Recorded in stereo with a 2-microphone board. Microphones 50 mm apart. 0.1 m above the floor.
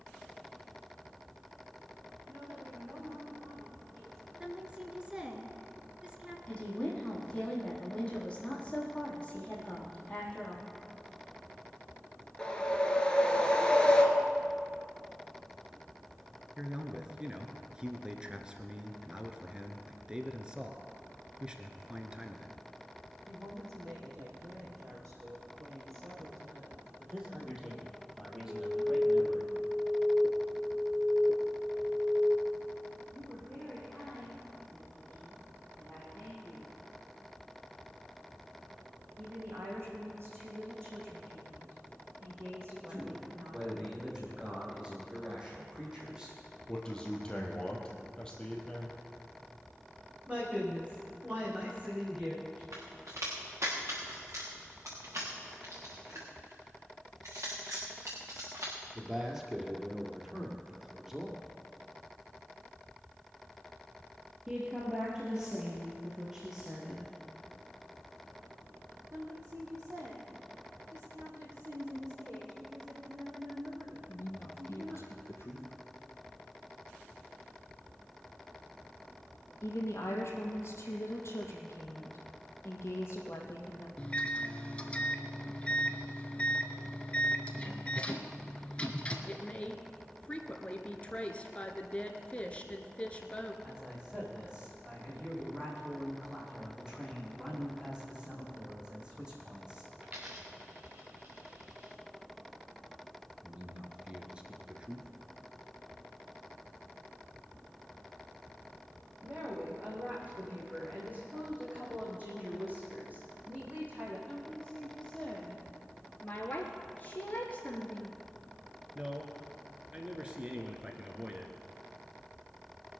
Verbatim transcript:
That makes sense say. This cap And he went home feeling that the winter was not so hard as he had thought, after all. You're young with, you know, he would lay traps for me, and I would for him, like David and Saul. We should have a fine time of it. He wanted to make a gigantic carrot stove, putting several tiles. But this undertaking, by reason of the great number You were very kind, Miss Mitchell, and I thank you. Even the Irish woman's two little children came out and gazed blankly two, beyond when the image of God is in irrational creatures. What does Wu Tang want? Asked the ape man. My goodness, why am I sitting here? The basket had been overturned, that was all. He had come back to the same with which he started. From what seemed to say, this captive sins in this cage because it has never known liberty. He must, he must speak the truth. Even the Irish woman's two little children came out and gazed blankly beyond him. It may frequently be traced by the dead fish and fish bones. As I said this, I could hear the rattle and clatter of the train running past the semaphores and switch points. You need not fear to speak the truth. Merriwig unwrapped the paper and disclosed a couple of ginger whiskers, neatly tied up. From what it seemed to say, my wife, she likes something. No, I never see anyone if I can avoid it.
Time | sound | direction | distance
2.3 | a woman speaking | 60° right (ahead or behind) | 5.5 m
4.4 | a woman speaking | 20° right (ahead or behind) | 1.6 m
6.5 | a woman speaking | 20° left (ahead or behind) | 4.5 m
12.4 | a whoosh | 15° left (ahead or behind) | 1.6 m
16.6 | a man speaking | 15° right (ahead or behind) | 1.1 m
23.3 | a woman speaking | 70° right (ahead or behind) | 3.5 m
27.0 | a man speaking | 15° right (ahead or behind) | 3.5 m
28.5 | an alarm | centre (ahead or behind) | 3 m
33.1 | a woman speaking | centre (ahead or behind) | 5 m
39.2 | a woman speaking | 55° right (ahead or behind) | 5 m
42.9 | a man speaking | 15° right (ahead or behind) | 5 m
46.7 | a man speaking | 15° left (ahead or behind) | 3 m
50.3 | a man speaking | 25° right (ahead or behind) | 6.5 m
52.7 | a crack | 70° right (ahead or behind) | 4 m
59.0 | a man speaking | 10° right (ahead or behind) | 1.9 m
64.5 | a woman speaking | 15° right (ahead or behind) | 2.5 m
69.1 | a woman speaking | 70° right (ahead or behind) | 4 m
74.1 | a man speaking | 65° left (ahead or behind) | 2.5 m
79.6 | a woman speaking | 65° left (ahead or behind) | 3 m
84.0 | a microwave | 25° left (ahead or behind) | 1.2 m
89.3 | a woman speaking | 25° left (ahead or behind) | 1.2 m
93.6 | a man speaking | 20° right (ahead or behind) | 5 m
100.0 | a dropped coin | 40° right (ahead or behind) | 2.5 m
103.4 | a man speaking | 25° right (ahead or behind) | 1.7 m
109.2 | a woman speaking | 35° right (ahead or behind) | 5 m
114.3 | a woman speaking | 20° left (ahead or behind) | 3 m
116.2 | a woman speaking | 40° left (ahead or behind) | 1.5 m
119.0 | a man speaking | 25° right (ahead or behind) | 1.5 m